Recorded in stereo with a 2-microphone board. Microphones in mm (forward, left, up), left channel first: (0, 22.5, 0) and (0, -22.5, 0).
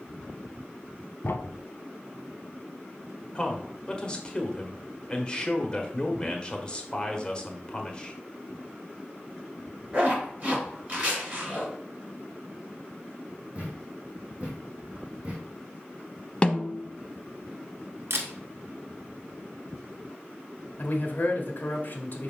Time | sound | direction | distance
1.2 | a thud | 65° left (ahead or behind) | 0.6 m
3.4 | a man speaking | 20° left (ahead or behind) | 1.3 m
9.9 | a zipper | 30° right (ahead or behind) | 4 m
13.6 | a thud | 30° right (ahead or behind) | 2.5 m
16.4 | a snare drum | 25° left (ahead or behind) | 0.6 m
18.1 | a camera shutter | 65° right (ahead or behind) | 1.6 m
20.8 | a man speaking | 50° left (ahead or behind) | 1.2 m